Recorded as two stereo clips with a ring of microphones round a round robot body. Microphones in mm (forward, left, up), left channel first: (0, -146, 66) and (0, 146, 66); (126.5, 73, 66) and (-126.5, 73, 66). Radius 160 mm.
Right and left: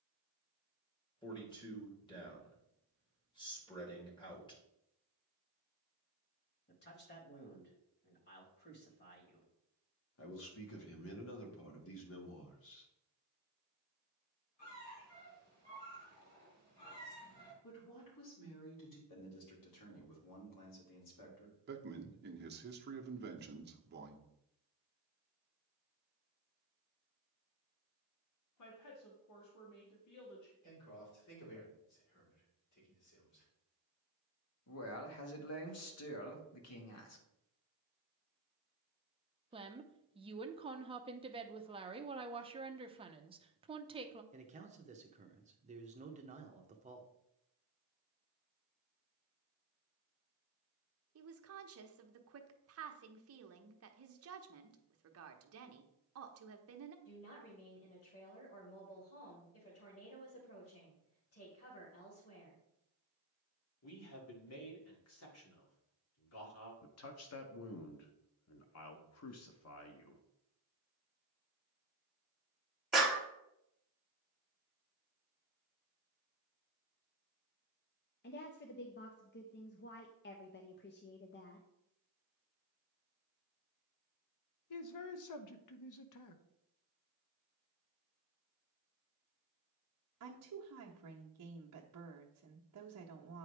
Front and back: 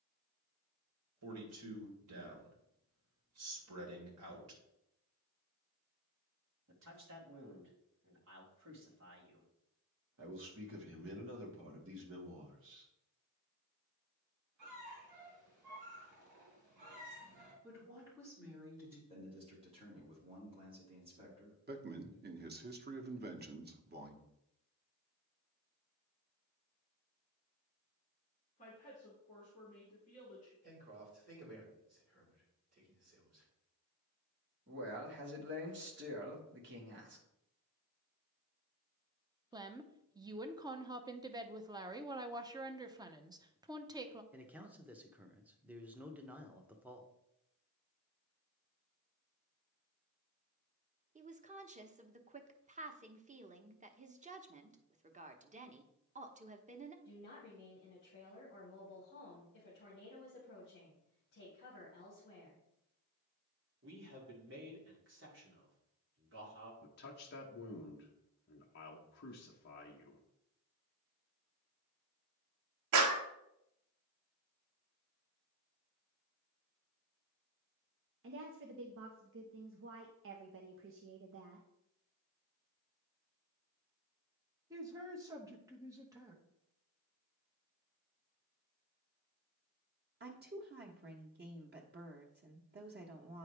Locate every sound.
1.2 s a man speaking: 165° right, 2.5 m
6.7 s a man speaking: 145° right, 2 m
10.2 s a man speaking: 135° right, 1.6 m
14.6 s a squeak: 150° right, 4 m
17.6 s a woman speaking: 100° right, 4 m
19.1 s a man speaking: 110° right, 2.5 m
21.7 s a man speaking: 140° left, 1.1 m
28.6 s a woman speaking: 65° right, 1.7 m
30.6 s a man speaking: 115° right, 4 m
34.7 s a man speaking: 130° right, 1.4 m
39.5 s a woman speaking: 130° left, 0.7 m
44.3 s a man speaking: 105° left, 0.9 m
51.1 s a woman speaking: 120° left, 1.0 m
57.0 s a woman speaking: 50° right, 2.5 m
63.8 s a man speaking: 130° right, 2 m
66.8 s a man speaking: 50° right, 0.7 m
72.9 s a clap: straight behind, 1.3 m
78.2 s a woman speaking: 145° right, 0.6 m
84.7 s a man speaking: 105° right, 0.9 m
90.2 s a woman speaking: 130° left, 1.0 m